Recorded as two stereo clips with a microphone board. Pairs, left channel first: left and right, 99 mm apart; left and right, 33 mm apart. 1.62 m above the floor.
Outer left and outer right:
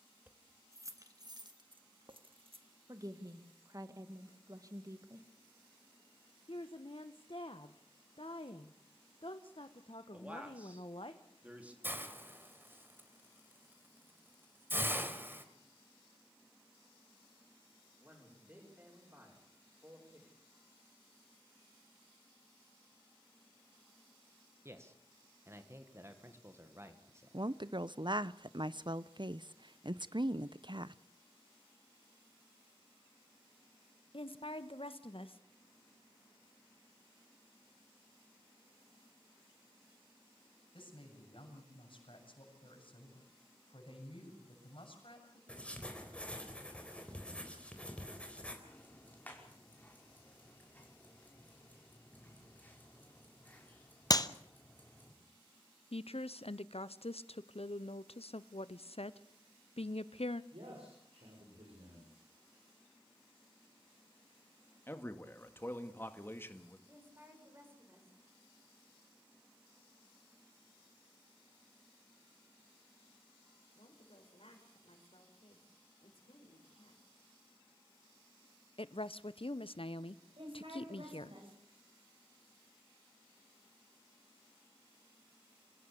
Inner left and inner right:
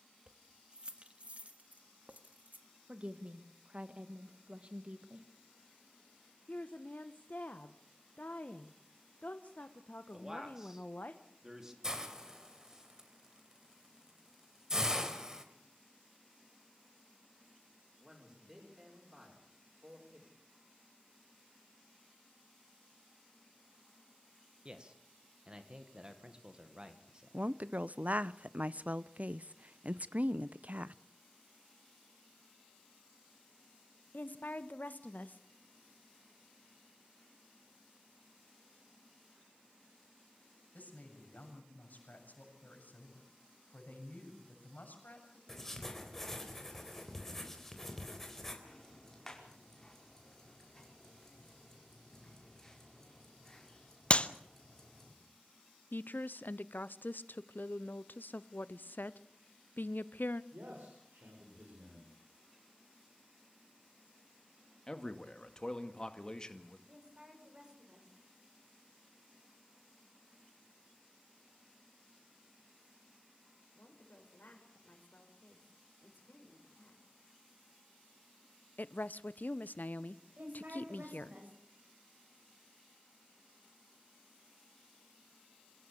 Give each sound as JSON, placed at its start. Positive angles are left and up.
{"t": 0.3, "sound": "keys jangling", "side_deg": -15, "distance_m": 1.5}
{"t": 2.9, "sound": "a woman speaking", "side_deg": -35, "distance_m": 1.8}
{"t": 6.5, "sound": "a woman speaking", "side_deg": 65, "distance_m": 1.1}
{"t": 10.1, "sound": "a man speaking", "side_deg": -15, "distance_m": 3.5}
{"t": 11.8, "sound": "a hiss", "side_deg": -20, "distance_m": 2.5}
{"t": 18.0, "sound": "a man speaking", "side_deg": -30, "distance_m": 5.5}
{"t": 24.6, "sound": "a man speaking", "side_deg": -25, "distance_m": 1.7}
{"t": 27.3, "sound": "a woman speaking", "side_deg": -50, "distance_m": 0.7}
{"t": 34.1, "sound": "a woman speaking", "side_deg": 70, "distance_m": 1.3}
{"t": 40.7, "sound": "a woman speaking", "side_deg": 60, "distance_m": 7.0}
{"t": 45.5, "sound": "writing", "side_deg": 15, "distance_m": 4.0}
{"t": 48.6, "sound": "ticking", "side_deg": 20, "distance_m": 5.5}
{"t": 54.1, "sound": "a clap", "side_deg": 40, "distance_m": 0.9}
{"t": 55.9, "sound": "a woman speaking", "side_deg": 85, "distance_m": 0.9}
{"t": 60.5, "sound": "a man speaking", "side_deg": -75, "distance_m": 7.0}
{"t": 64.9, "sound": "a man speaking", "side_deg": 20, "distance_m": 2.0}
{"t": 66.9, "sound": "a woman speaking", "side_deg": -20, "distance_m": 7.0}
{"t": 73.8, "sound": "a woman speaking", "side_deg": 80, "distance_m": 5.5}
{"t": 78.8, "sound": "a woman speaking", "side_deg": 65, "distance_m": 0.7}
{"t": 80.4, "sound": "a woman speaking", "side_deg": -60, "distance_m": 10.0}